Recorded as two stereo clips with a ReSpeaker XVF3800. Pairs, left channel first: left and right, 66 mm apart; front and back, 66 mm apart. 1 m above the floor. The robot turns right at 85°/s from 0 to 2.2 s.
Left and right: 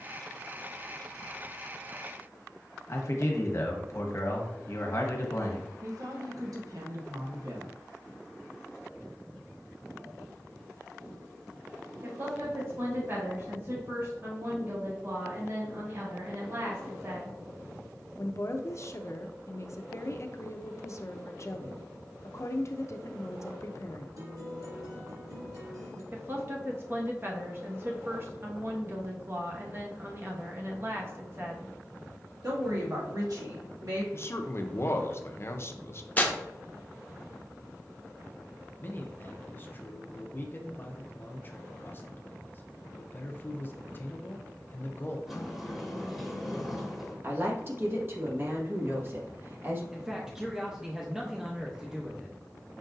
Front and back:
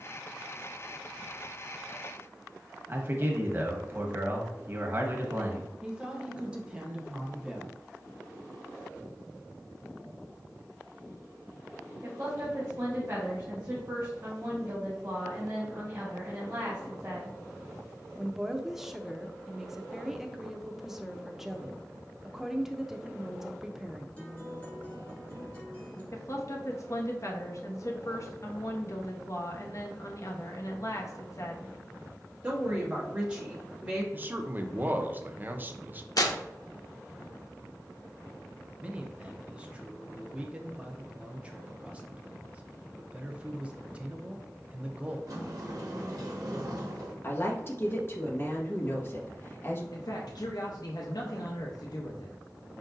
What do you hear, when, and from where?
2.9 s a man speaking: 130° left, 1.1 m
5.8 s a woman speaking: 105° right, 1.0 m
12.0 s a woman speaking: 130° right, 2 m
18.2 s a woman speaking: 95° left, 0.6 m
24.2 s a guitar: 70° right, 1.9 m
26.1 s a woman speaking: 40° right, 1.0 m
32.4 s a woman speaking: 105° right, 2 m
34.1 s a man speaking: 125° left, 0.5 m
36.2 s tearing paper: 25° left, 0.7 m
38.8 s a man speaking: 120° left, 0.6 m
45.3 s a sliding door: 175° right, 1.1 m
47.2 s a woman speaking: 45° right, 1.2 m
49.9 s a man speaking: 10° right, 0.7 m